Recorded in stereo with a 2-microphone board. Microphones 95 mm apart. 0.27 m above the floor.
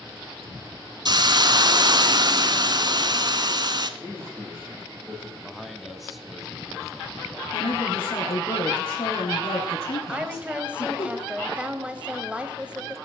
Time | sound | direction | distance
1.1 | a hiss | 50° right (ahead or behind) | 0.9 m
4.0 | a man speaking | 25° right (ahead or behind) | 9 m
5.4 | a man speaking | centre (ahead or behind) | 1.5 m
7.5 | a woman speaking | 70° left (ahead or behind) | 6 m
10.1 | a woman speaking | 10° right (ahead or behind) | 1.3 m